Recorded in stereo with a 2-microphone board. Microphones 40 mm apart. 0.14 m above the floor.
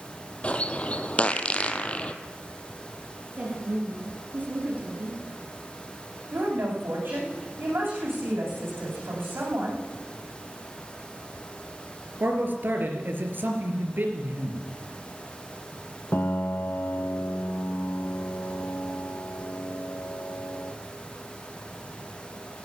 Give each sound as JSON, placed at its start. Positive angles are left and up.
{"t": 0.4, "sound": "a bird", "side_deg": 35, "distance_m": 1.0}
{"t": 3.3, "sound": "a woman speaking", "side_deg": -50, "distance_m": 4.0}
{"t": 6.3, "sound": "a woman speaking", "side_deg": -75, "distance_m": 10.0}
{"t": 12.2, "sound": "a man speaking", "side_deg": -60, "distance_m": 3.5}
{"t": 16.1, "sound": "a piano", "side_deg": 75, "distance_m": 1.1}